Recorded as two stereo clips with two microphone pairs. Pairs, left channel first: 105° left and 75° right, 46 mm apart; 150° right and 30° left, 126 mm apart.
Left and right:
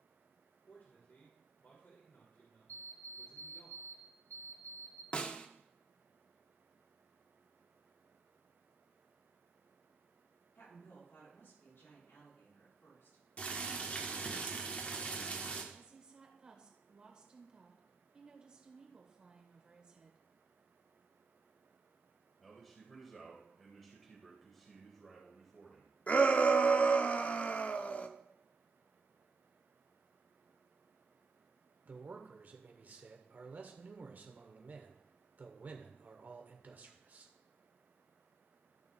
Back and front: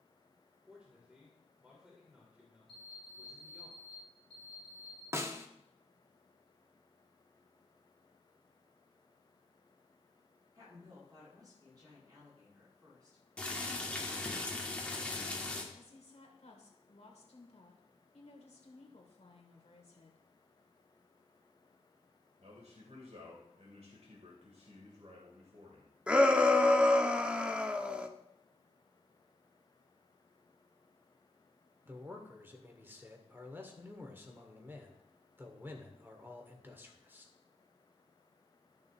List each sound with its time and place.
0.7 s a man speaking: 105° left, 2.5 m
2.7 s an alarm clock: 80° left, 2.5 m
5.1 s a snare drum: 70° left, 0.8 m
10.6 s a woman speaking: 85° left, 6 m
13.4 s boiling: 135° left, 1.7 m
15.7 s a woman speaking: 140° right, 2 m
22.4 s a man speaking: 15° left, 2.5 m
26.1 s a shout: 100° left, 0.8 m
31.9 s a man speaking: 40° right, 1.6 m